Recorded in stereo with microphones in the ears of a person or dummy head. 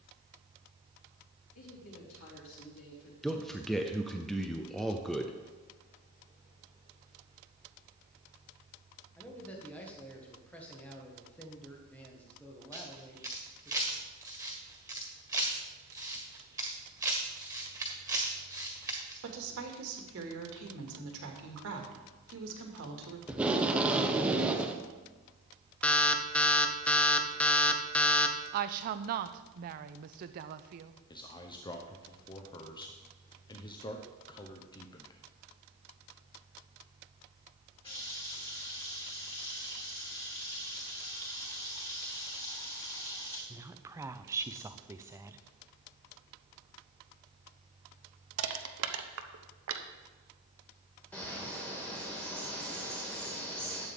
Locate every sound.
1.6 s a woman speaking: 75° left (ahead or behind), 3.5 m
3.2 s a man speaking: centre (ahead or behind), 0.6 m
9.2 s a man speaking: 10° left (ahead or behind), 1.5 m
12.7 s a camera shutter: 15° right (ahead or behind), 1.7 m
19.2 s a woman speaking: 80° right, 2 m
23.3 s tape being pulled: 5° right (ahead or behind), 0.8 m
25.8 s an alarm: 5° left (ahead or behind), 0.9 m
28.5 s a woman speaking: 45° right (ahead or behind), 0.6 m
31.1 s a man speaking: 25° left (ahead or behind), 0.8 m
37.8 s a running tap: 30° left (ahead or behind), 3 m
43.5 s a woman speaking: 15° right (ahead or behind), 0.6 m
48.4 s crushing: 85° right, 0.9 m
51.1 s a bird: 10° left (ahead or behind), 1.7 m